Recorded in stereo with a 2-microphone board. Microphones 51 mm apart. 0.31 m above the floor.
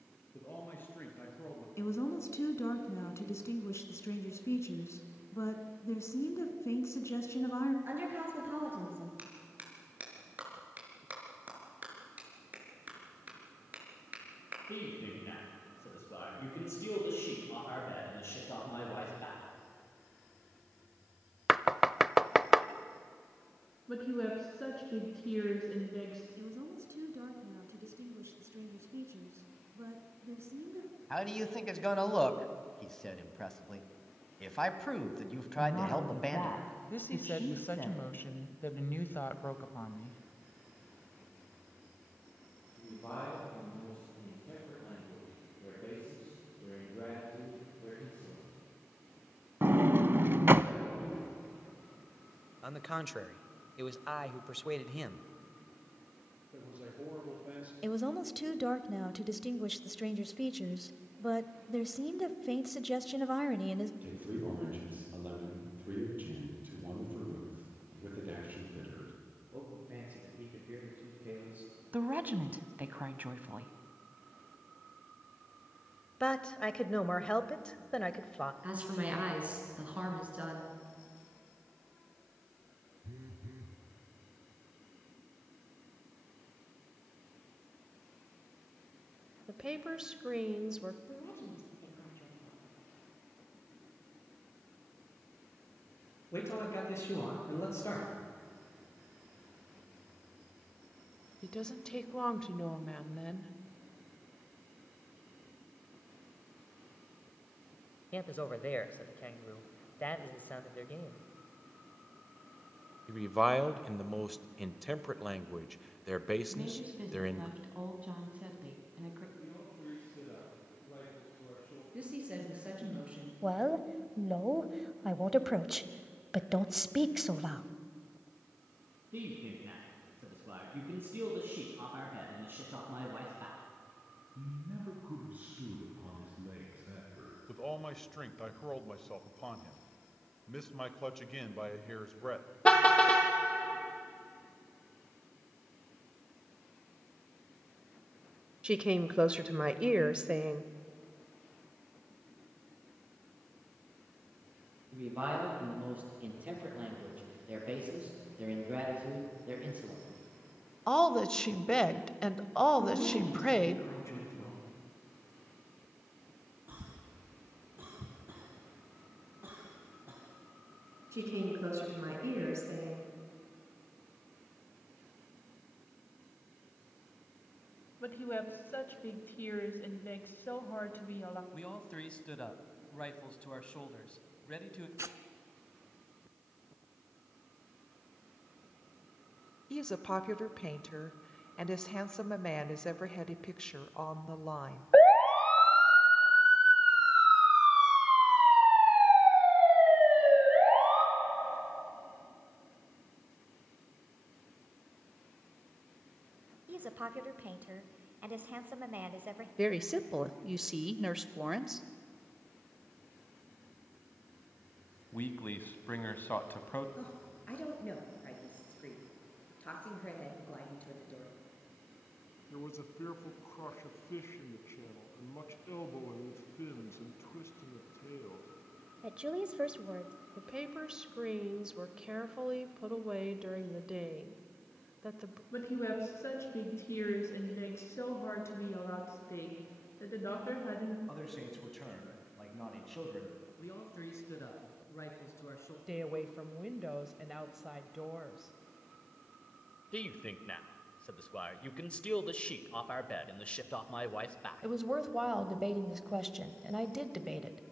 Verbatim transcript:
It was almost too dark now to distinguish the stranger's features, but there seemed a faint suggestion of iron. Undercosmopolitanism. "Please, Lady Nap," said the squire, "you can steal the sheet off our bed and shift off my wife's back." But you have such big tears and big... It was almost too dark now to distinguish the stranger's features, but there seemed a... "How do you think it's gonna look?" he said impressively. "If I prove that you've tried to help a bandit..." This he said with such emotion that a new thought broke upon me. To revile in the most intemperate language, their baseness, their ingratitude, their insolence. On the contrary, it was I who persuaded him. It was a horrible fancy. It was almost too dark now to distinguish the stranger's features, but there seemed a faint suggestion of irony in his... "Take three oranges, a lemon, three of gin, to one of vermouth, with a dash of bitter." Bolton fancied that he could hear the two palest... "The regiment!" they cried joyfully. But I could no more help it than I could fly. As for my eyes, the harm is done. The paper screens were... The regiment, they cried joyfully. Wait till I've got this shoe on, and let's start. It doesn't take long to know a man, then. "Camp is over there," said the kangaroo. "That is the sound of their game." He reviled in the most intemperate language their baseness, their in... left old John Sedley in a great... "We all three sit up, rifles to our shoulders." This he said with such emotion. "Well, no, I won't approach, but don't speak so loud." "Please, Lady Nap," said the squire, "you can steal the sheet off our bed and shift off my wife's back." "He never could have stood upon his legs, that bird." "With all my strength I hurled myself upon him, missed my clutch again by a hair's breadth." She came closer to my ear, saying, "He reviled in the most intemperate language their baseness, their ingratitude, their insolence." All that she begged and all that she prayed... She came closer to my ear, saying, "But you have such big tears and beg so hard to be allowed." We all three stood up, rifles to our shoulders, ready to... He is a popular painter and as handsome a man as ever had a picture on the line. He is a popular painter and as handsome a man as ever... Very simple, you see, Nurse Florence. Weakly, Springer sought to protest. "Oh, I don't know," cried Missus Green, tossing her head and gliding toward the door. "There was a fearful crush of fish in the channel, and much elbowing with fins and twisting of tail." At Julia's first words, the paper screens were carefully put away during the day. That the... But you have such big tears and begged so hard to be allowed to stay that the doctor hadn't... Other saints returned, like naughty children. We all three stood up, rifles to our shoulders. Stay away from windows and outside doors. "Do you think now," said the squire, "you can steal the sheet off our bed and the shift off my wife's back?" It was worthwhile debating this question, and I did debate it.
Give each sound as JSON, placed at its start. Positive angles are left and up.
{"t": 0.3, "sound": "a man speaking", "side_deg": 45, "distance_m": 5.0}
{"t": 1.8, "sound": "a woman speaking", "side_deg": 65, "distance_m": 3.0}
{"t": 7.8, "sound": "a woman speaking", "side_deg": -45, "distance_m": 7.0}
{"t": 9.2, "sound": "a clap", "side_deg": -30, "distance_m": 5.0}
{"t": 14.7, "sound": "a man speaking", "side_deg": 65, "distance_m": 9.0}
{"t": 21.5, "sound": "knocking", "side_deg": -5, "distance_m": 0.6}
{"t": 23.9, "sound": "a woman speaking", "side_deg": 10, "distance_m": 3.0}
{"t": 26.4, "sound": "a woman speaking", "side_deg": -60, "distance_m": 3.0}
{"t": 31.1, "sound": "a man speaking", "side_deg": 10, "distance_m": 1.9}
{"t": 35.6, "sound": "a woman speaking", "side_deg": 45, "distance_m": 2.0}
{"t": 36.9, "sound": "a woman speaking", "side_deg": 45, "distance_m": 1.3}
{"t": 42.8, "sound": "a man speaking", "side_deg": 40, "distance_m": 8.5}
{"t": 49.6, "sound": "a sliding door", "side_deg": -50, "distance_m": 0.9}
{"t": 52.6, "sound": "a man speaking", "side_deg": 0, "distance_m": 1.0}
{"t": 56.5, "sound": "a man speaking", "side_deg": -30, "distance_m": 6.5}
{"t": 57.8, "sound": "a woman speaking", "side_deg": 0, "distance_m": 1.1}
{"t": 64.0, "sound": "a man speaking", "side_deg": -35, "distance_m": 9.5}
{"t": 69.5, "sound": "a man speaking", "side_deg": -45, "distance_m": 6.0}
{"t": 71.9, "sound": "a woman speaking", "side_deg": -35, "distance_m": 1.5}
{"t": 76.2, "sound": "a woman speaking", "side_deg": 20, "distance_m": 1.2}
{"t": 78.6, "sound": "a woman speaking", "side_deg": -30, "distance_m": 4.5}
{"t": 83.0, "sound": "a phone buzzing", "side_deg": -75, "distance_m": 2.0}
{"t": 89.5, "sound": "a woman speaking", "side_deg": -15, "distance_m": 1.2}
{"t": 91.1, "sound": "a woman speaking", "side_deg": 60, "distance_m": 8.0}
{"t": 96.3, "sound": "a man speaking", "side_deg": 65, "distance_m": 7.0}
{"t": 101.4, "sound": "a woman speaking", "side_deg": 15, "distance_m": 1.1}
{"t": 108.1, "sound": "a man speaking", "side_deg": 35, "distance_m": 1.3}
{"t": 113.1, "sound": "a man speaking", "side_deg": 0, "distance_m": 1.0}
{"t": 116.5, "sound": "a woman speaking", "side_deg": -30, "distance_m": 3.0}
{"t": 119.4, "sound": "a man speaking", "side_deg": 45, "distance_m": 7.0}
{"t": 121.9, "sound": "a woman speaking", "side_deg": -25, "distance_m": 6.5}
{"t": 123.4, "sound": "a woman speaking", "side_deg": -5, "distance_m": 1.3}
{"t": 129.1, "sound": "a man speaking", "side_deg": -50, "distance_m": 3.0}
{"t": 134.3, "sound": "a man speaking", "side_deg": -35, "distance_m": 4.0}
{"t": 137.5, "sound": "a man speaking", "side_deg": 10, "distance_m": 1.4}
{"t": 142.7, "sound": "a car horn", "side_deg": 25, "distance_m": 4.0}
{"t": 148.6, "sound": "a woman speaking", "side_deg": -20, "distance_m": 1.0}
{"t": 154.9, "sound": "a man speaking", "side_deg": -30, "distance_m": 8.0}
{"t": 160.9, "sound": "a woman speaking", "side_deg": 15, "distance_m": 1.2}
{"t": 162.8, "sound": "a woman speaking", "side_deg": 75, "distance_m": 5.5}
{"t": 166.7, "sound": "a cough", "side_deg": -45, "distance_m": 3.0}
{"t": 171.1, "sound": "a woman speaking", "side_deg": -70, "distance_m": 4.0}
{"t": 178.0, "sound": "a woman speaking", "side_deg": 45, "distance_m": 1.9}
{"t": 181.5, "sound": "a man speaking", "side_deg": 25, "distance_m": 1.9}
{"t": 185.0, "sound": "tearing paper", "side_deg": -75, "distance_m": 0.9}
{"t": 189.7, "sound": "a woman speaking", "side_deg": 15, "distance_m": 0.9}
{"t": 194.9, "sound": "a siren", "side_deg": 30, "distance_m": 2.0}
{"t": 206.7, "sound": "a woman speaking", "side_deg": -35, "distance_m": 1.3}
{"t": 209.6, "sound": "a woman speaking", "side_deg": -5, "distance_m": 0.9}
{"t": 215.1, "sound": "a man speaking", "side_deg": 40, "distance_m": 1.8}
{"t": 217.0, "sound": "a woman speaking", "side_deg": 30, "distance_m": 4.5}
{"t": 222.5, "sound": "a man speaking", "side_deg": 65, "distance_m": 2.0}
{"t": 229.0, "sound": "a woman speaking", "side_deg": -20, "distance_m": 1.2}
{"t": 230.4, "sound": "a woman speaking", "side_deg": -15, "distance_m": 1.2}
{"t": 235.5, "sound": "a woman speaking", "side_deg": 65, "distance_m": 4.5}
{"t": 241.1, "sound": "a man speaking", "side_deg": 5, "distance_m": 3.0}
{"t": 243.6, "sound": "a man speaking", "side_deg": 65, "distance_m": 3.5}
{"t": 245.9, "sound": "a woman speaking", "side_deg": -5, "distance_m": 1.2}
{"t": 249.9, "sound": "a man speaking", "side_deg": 25, "distance_m": 1.2}
{"t": 254.6, "sound": "a woman speaking", "side_deg": -5, "distance_m": 1.8}